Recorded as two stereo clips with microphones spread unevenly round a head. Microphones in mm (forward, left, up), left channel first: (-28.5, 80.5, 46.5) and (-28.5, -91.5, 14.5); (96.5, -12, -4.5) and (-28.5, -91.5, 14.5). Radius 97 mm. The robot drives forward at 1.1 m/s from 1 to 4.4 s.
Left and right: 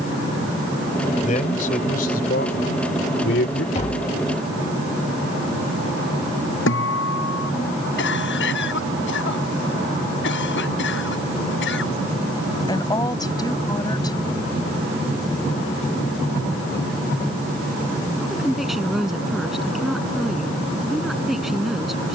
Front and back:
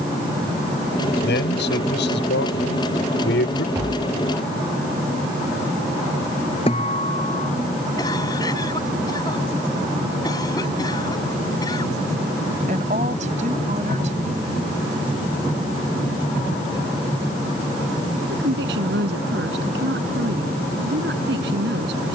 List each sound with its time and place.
1.2 s a man speaking: 35° left; by 3.6 s 60° left
3.8 s tapping: 140° left; by 4.2 s 145° left
6.7 s a guitar: 100° left
8.0 s a cough: 105° left
12.7 s a woman speaking: 155° left
18.2 s a woman speaking: straight behind